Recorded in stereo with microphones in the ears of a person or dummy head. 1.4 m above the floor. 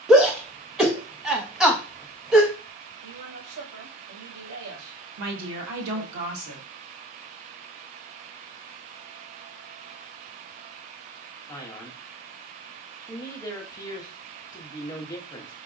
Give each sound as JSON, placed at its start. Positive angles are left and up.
{"t": 0.1, "sound": "a shout", "side_deg": 0, "distance_m": 0.7}
{"t": 3.0, "sound": "a woman speaking", "side_deg": -70, "distance_m": 2.0}
{"t": 5.2, "sound": "a woman speaking", "side_deg": -80, "distance_m": 1.4}
{"t": 11.5, "sound": "a man speaking", "side_deg": 20, "distance_m": 0.8}